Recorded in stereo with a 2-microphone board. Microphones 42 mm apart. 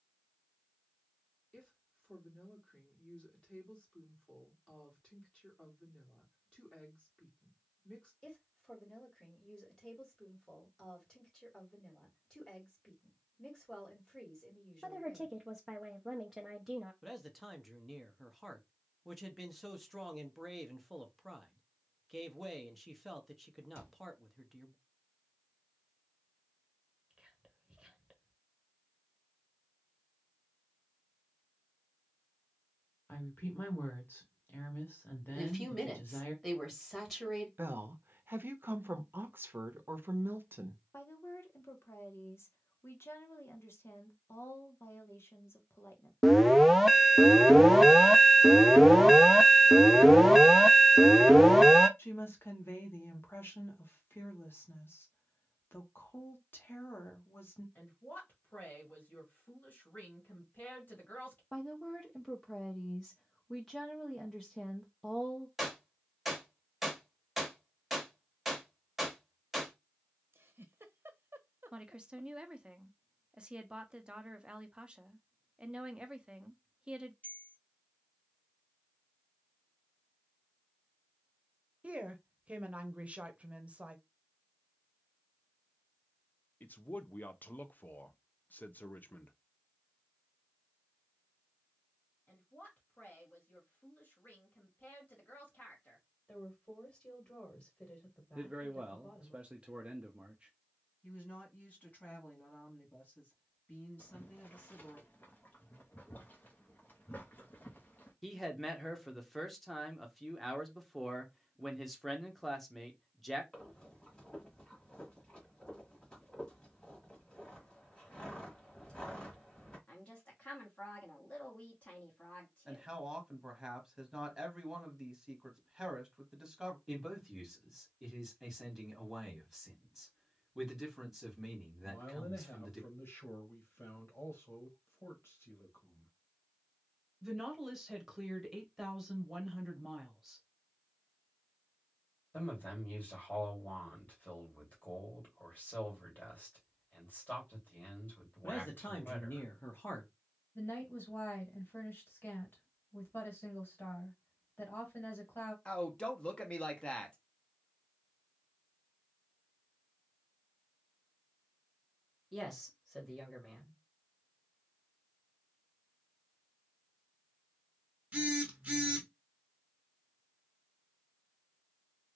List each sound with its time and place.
1.5 s a woman speaking: 25° left (ahead or behind), 2 m
8.2 s a woman speaking: 15° left (ahead or behind), 2 m
14.8 s a woman speaking: centre (ahead or behind), 0.5 m
17.0 s a man speaking: centre (ahead or behind), 0.7 m
23.8 s a cupboard door: 75° left (ahead or behind), 1.2 m
27.1 s whispering: 15° right (ahead or behind), 1.0 m
33.1 s a woman speaking: 50° left (ahead or behind), 1.5 m
35.3 s a woman speaking: 5° left (ahead or behind), 2.0 m
37.6 s a woman speaking: 55° right (ahead or behind), 0.6 m
40.9 s a woman speaking: 75° left (ahead or behind), 0.9 m
46.2 s an alarm: centre (ahead or behind), 0.5 m
52.0 s a woman speaking: 60° left (ahead or behind), 1.1 m
57.8 s a woman speaking: 45° left (ahead or behind), 1.8 m
61.5 s a woman speaking: 15° left (ahead or behind), 0.5 m
65.6 s a gunshot: centre (ahead or behind), 1.1 m
70.3 s a giggle: 65° right (ahead or behind), 0.6 m
71.7 s a woman speaking: 20° right (ahead or behind), 0.6 m
77.2 s a bell: 35° left (ahead or behind), 1.6 m
81.8 s a woman speaking: 35° right (ahead or behind), 0.8 m
86.6 s a man speaking: 40° left (ahead or behind), 0.5 m
92.3 s a woman speaking: 45° left (ahead or behind), 2 m
96.3 s a woman speaking: 35° left (ahead or behind), 1.4 m
98.3 s a man speaking: 25° right (ahead or behind), 0.5 m
101.0 s a woman speaking: 40° left (ahead or behind), 2.5 m
104.0 s boiling: 45° left (ahead or behind), 1.0 m
108.2 s a man speaking: centre (ahead or behind), 1.0 m
113.5 s breathing: 25° left (ahead or behind), 1.6 m
119.9 s a woman speaking: 30° left (ahead or behind), 1.6 m
122.7 s a man speaking: 15° right (ahead or behind), 1.3 m
126.9 s a man speaking: centre (ahead or behind), 2 m
131.8 s a man speaking: 65° left (ahead or behind), 1.3 m
137.2 s a woman speaking: 5° right (ahead or behind), 1.3 m
142.3 s a man speaking: 35° left (ahead or behind), 2.5 m
148.4 s a man speaking: 55° left (ahead or behind), 0.9 m
150.6 s a woman speaking: 60° left (ahead or behind), 1.6 m
155.7 s a man speaking: 25° left (ahead or behind), 0.8 m
162.3 s a man speaking: 5° left (ahead or behind), 1.6 m
168.1 s a phone buzzing: 30° right (ahead or behind), 0.9 m